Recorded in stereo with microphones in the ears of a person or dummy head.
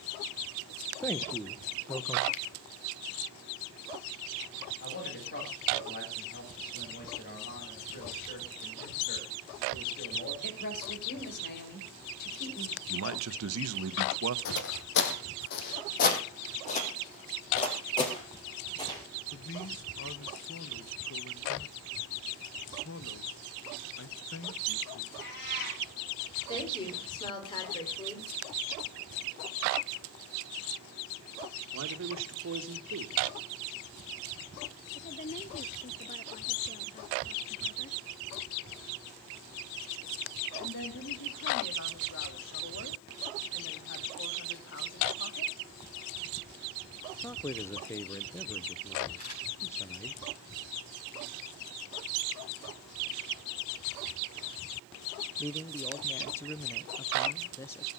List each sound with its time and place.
1.0 s a man speaking: 10° left (ahead or behind), 1.1 m
2.3 s a finger snap: 40° left (ahead or behind), 1.4 m
4.8 s a man speaking: 50° left (ahead or behind), 7.5 m
10.4 s a woman speaking: 60° left (ahead or behind), 4.5 m
12.9 s a man speaking: 80° right, 1.1 m
14.4 s footsteps: 65° left (ahead or behind), 2.5 m; by 19.0 s 25° left (ahead or behind), 4.5 m
19.3 s a man speaking: 65° left (ahead or behind), 1.4 m
25.2 s a cat meowing: 55° left (ahead or behind), 7 m
26.5 s a woman speaking: 25° left (ahead or behind), 4.5 m
31.7 s a man speaking: 60° right (ahead or behind), 1.8 m
35.0 s a woman speaking: 40° left (ahead or behind), 0.6 m
40.6 s a woman speaking: 60° left (ahead or behind), 3 m
47.2 s a man speaking: 15° left (ahead or behind), 0.6 m
49.1 s a camera shutter: 40° left (ahead or behind), 6.5 m
55.4 s a man speaking: 15° left (ahead or behind), 0.5 m